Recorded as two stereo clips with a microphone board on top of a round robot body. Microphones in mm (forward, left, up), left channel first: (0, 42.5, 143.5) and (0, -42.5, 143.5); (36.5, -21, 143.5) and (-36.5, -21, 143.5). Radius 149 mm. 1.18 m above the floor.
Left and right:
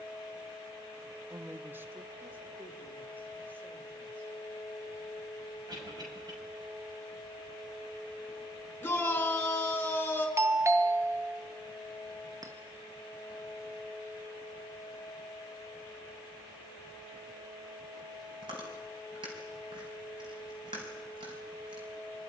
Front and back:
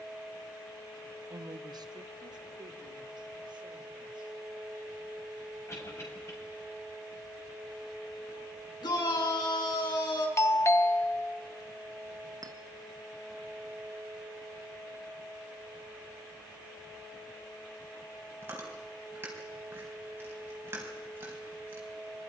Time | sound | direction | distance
1.3 | a woman speaking | 155° right | 1.0 m
5.7 | a cough | 50° right | 7 m
8.8 | a shout | 25° left | 5.5 m
10.4 | a doorbell | 40° right | 1.2 m
12.4 | a clink | 140° right | 1.3 m
18.4 | chewing | 115° right | 4.5 m